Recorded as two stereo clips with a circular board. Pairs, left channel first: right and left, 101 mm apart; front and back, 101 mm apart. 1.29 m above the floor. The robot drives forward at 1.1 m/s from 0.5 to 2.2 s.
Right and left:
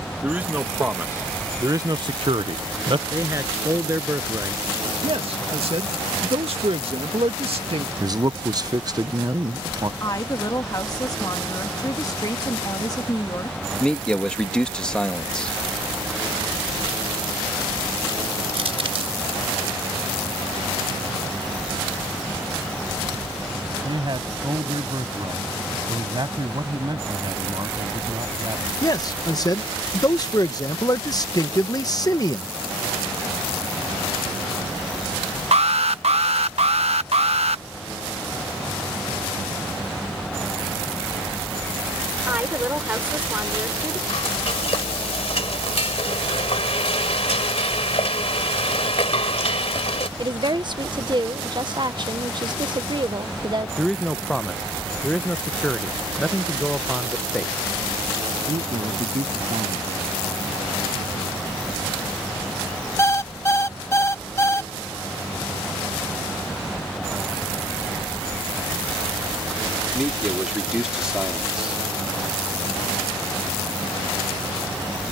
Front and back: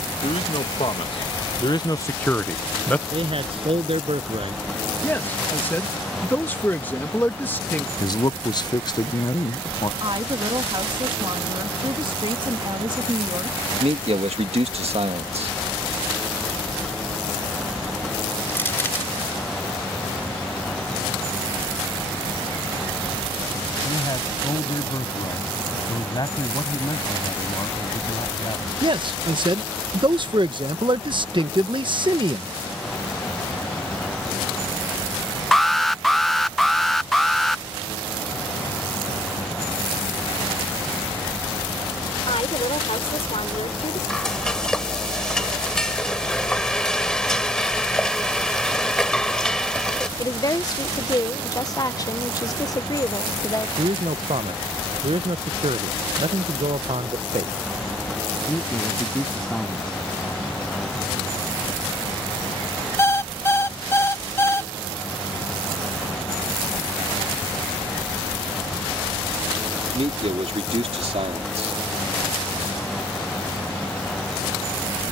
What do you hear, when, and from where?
0.2 s a man speaking: 15° left; by 3.0 s 70° left
3.1 s a man speaking: 155° left
5.0 s a man speaking: 70° left
8.0 s a man speaking: 45° left
10.0 s a woman speaking: 140° right
13.8 s a man speaking: 170° right
18.5 s crushing: 70° left
23.8 s a man speaking: 45° left
28.8 s a man speaking: 140° right
35.5 s an alarm: 90° left
42.3 s a woman speaking: 20° left
44.1 s frying: 85° right
50.2 s a woman speaking: 50° left
53.8 s a man speaking: 175° right
58.5 s a man speaking: 80° left
63.0 s an alarm clock: 50° right
69.9 s a man speaking: 175° left